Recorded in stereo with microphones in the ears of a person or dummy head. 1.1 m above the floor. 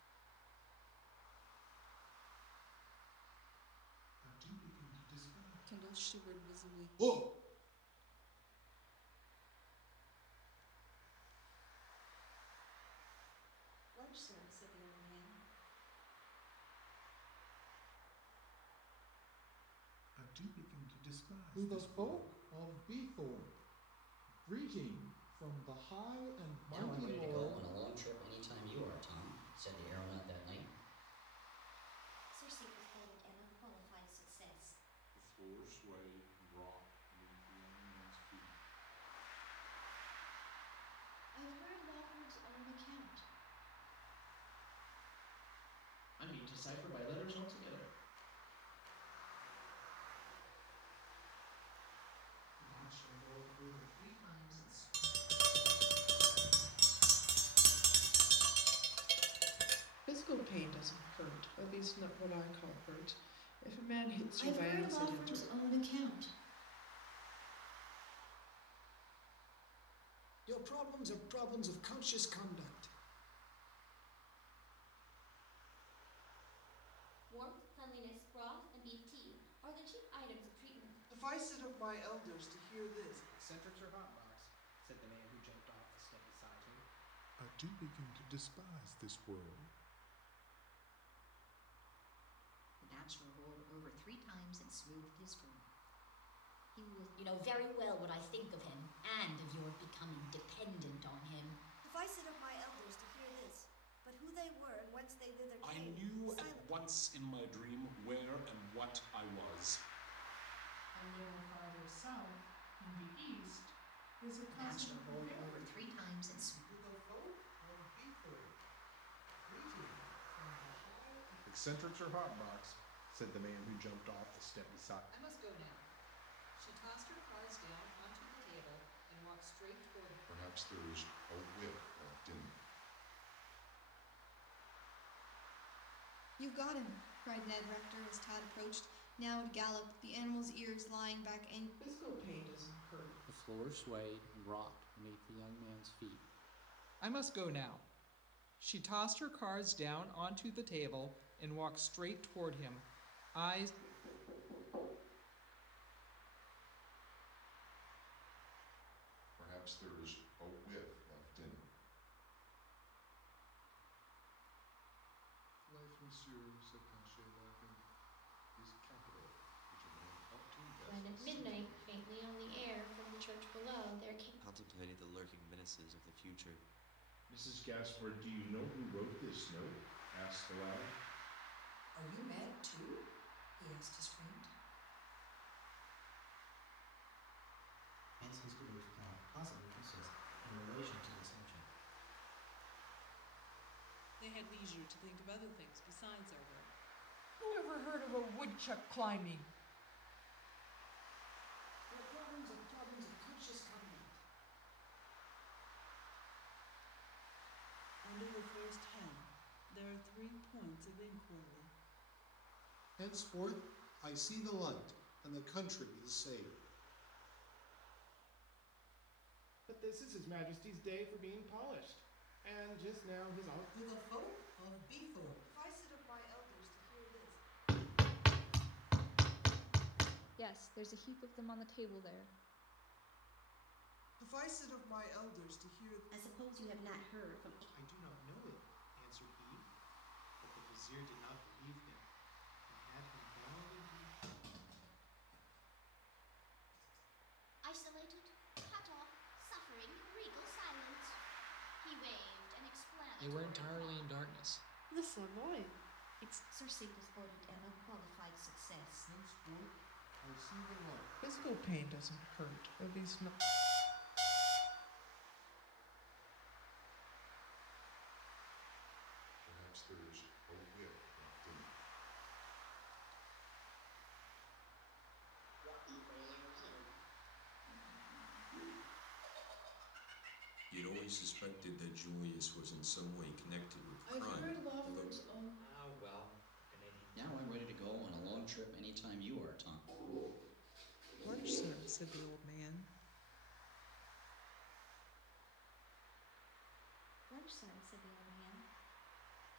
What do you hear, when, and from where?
4.2 s a man speaking: 55° right (ahead or behind), 5 m
5.7 s a woman speaking: 50° right (ahead or behind), 0.7 m
7.0 s a shout: 20° right (ahead or behind), 0.8 m
13.9 s a woman speaking: 25° right (ahead or behind), 4.5 m
20.2 s a man speaking: 50° right (ahead or behind), 1.7 m
21.6 s a woman speaking: 20° right (ahead or behind), 0.9 m
26.7 s a man speaking: 85° right, 3.5 m
32.3 s a woman speaking: 40° right (ahead or behind), 6.5 m
35.1 s a man speaking: 70° right (ahead or behind), 3 m
41.3 s a woman speaking: 45° right (ahead or behind), 3.5 m
46.2 s a man speaking: 30° left (ahead or behind), 1.9 m
52.6 s a woman speaking: 50° right (ahead or behind), 5.5 m
54.9 s tapping: 35° right (ahead or behind), 1.2 m
60.1 s a woman speaking: 50° left (ahead or behind), 1.5 m
64.4 s a woman speaking: 80° right, 3 m
70.5 s a man speaking: 65° left (ahead or behind), 1.4 m
77.3 s a woman speaking: 25° right (ahead or behind), 3 m
81.1 s a woman speaking: centre (ahead or behind), 3 m
83.3 s a man speaking: 60° right (ahead or behind), 1.1 m
87.4 s a man speaking: 25° right (ahead or behind), 0.6 m
92.8 s a woman speaking: centre (ahead or behind), 2 m
97.2 s a woman speaking: 65° left (ahead or behind), 2.0 m
101.8 s a woman speaking: 80° right, 1.1 m
105.6 s a man speaking: 65° right (ahead or behind), 1.6 m
110.9 s a woman speaking: 50° right (ahead or behind), 6 m
114.5 s a woman speaking: 50° right (ahead or behind), 5 m
116.7 s a woman speaking: 80° right, 3.5 m
121.5 s a man speaking: 65° right (ahead or behind), 0.7 m
125.1 s a woman speaking: 75° right (ahead or behind), 3.5 m
130.3 s a man speaking: 50° right (ahead or behind), 2.5 m
136.4 s a woman speaking: 40° left (ahead or behind), 0.9 m
141.8 s a woman speaking: 5° right (ahead or behind), 3 m
143.3 s a man speaking: 20° right (ahead or behind), 0.6 m
147.0 s a woman speaking: 10° right (ahead or behind), 0.5 m
153.8 s knocking: 20° right (ahead or behind), 6 m
159.4 s a man speaking: 20° right (ahead or behind), 5 m
165.7 s a man speaking: 5° left (ahead or behind), 2.5 m
170.9 s a woman speaking: 40° right (ahead or behind), 3 m
174.4 s a man speaking: 20° right (ahead or behind), 0.7 m
177.3 s a man speaking: 20° right (ahead or behind), 1.7 m
181.9 s a woman speaking: 75° right (ahead or behind), 4 m
188.2 s a man speaking: 80° right, 1.9 m
194.2 s a woman speaking: 45° left (ahead or behind), 0.9 m
197.4 s a woman speaking: 5° left (ahead or behind), 0.6 m
201.9 s a man speaking: 35° right (ahead or behind), 3.5 m
208.0 s a woman speaking: 45° left (ahead or behind), 0.9 m
213.0 s a man speaking: 20° left (ahead or behind), 1.3 m
219.7 s a man speaking: 35° right (ahead or behind), 0.7 m
223.7 s a woman speaking: 80° left, 2 m
225.4 s a woman speaking: 25° left (ahead or behind), 3 m
227.7 s hammering: 5° right (ahead or behind), 0.8 m
230.4 s a woman speaking: 25° left (ahead or behind), 0.5 m
234.2 s a woman speaking: 65° left (ahead or behind), 1.6 m
236.1 s a woman speaking: 60° right (ahead or behind), 1.1 m
237.7 s a man speaking: 60° left (ahead or behind), 1.5 m
244.2 s a clunk: 15° right (ahead or behind), 2.5 m
247.6 s a woman speaking: 45° right (ahead or behind), 2.5 m
253.2 s a man speaking: 25° right (ahead or behind), 0.7 m
254.9 s a woman speaking: 45° right (ahead or behind), 0.6 m
256.5 s a woman speaking: 20° right (ahead or behind), 1.3 m
259.1 s a man speaking: 45° right (ahead or behind), 1.0 m
261.2 s a woman speaking: 40° left (ahead or behind), 0.7 m
263.4 s an alarm: 60° right (ahead or behind), 4.5 m
269.5 s a man speaking: 80° right, 3.5 m
275.6 s laughter: 80° right, 3 m
280.7 s a man speaking: 80° left, 1.4 m
284.1 s a woman speaking: 50° right (ahead or behind), 4 m
285.6 s a man speaking: 5° left (ahead or behind), 4 m
287.1 s a man speaking: 45° right (ahead or behind), 1.6 m
289.9 s a toilet flushing: 30° right (ahead or behind), 5 m
291.2 s a woman speaking: 60° left (ahead or behind), 0.6 m
297.3 s a woman speaking: 10° left (ahead or behind), 1.4 m